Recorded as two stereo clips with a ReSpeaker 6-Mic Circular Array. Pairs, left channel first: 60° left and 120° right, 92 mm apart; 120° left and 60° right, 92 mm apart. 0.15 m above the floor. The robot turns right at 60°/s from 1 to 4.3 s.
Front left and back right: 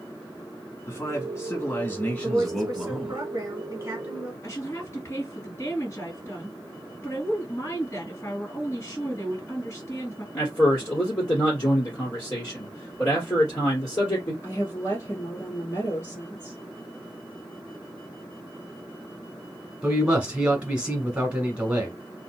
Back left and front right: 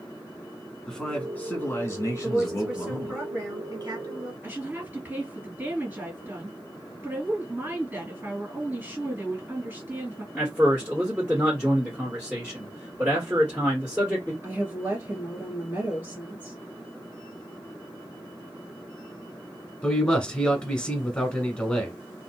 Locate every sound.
0.9 s a man speaking: 45° left, 1.4 m; by 3.2 s straight behind, 1.4 m
2.2 s a woman speaking: 165° right, 2 m; by 4.3 s 40° right, 2 m
4.4 s a woman speaking: 5° left, 3 m
10.3 s a man speaking: 15° left, 2.5 m
14.4 s a woman speaking: 5° left, 2.5 m
19.8 s a man speaking: 175° right, 1.1 m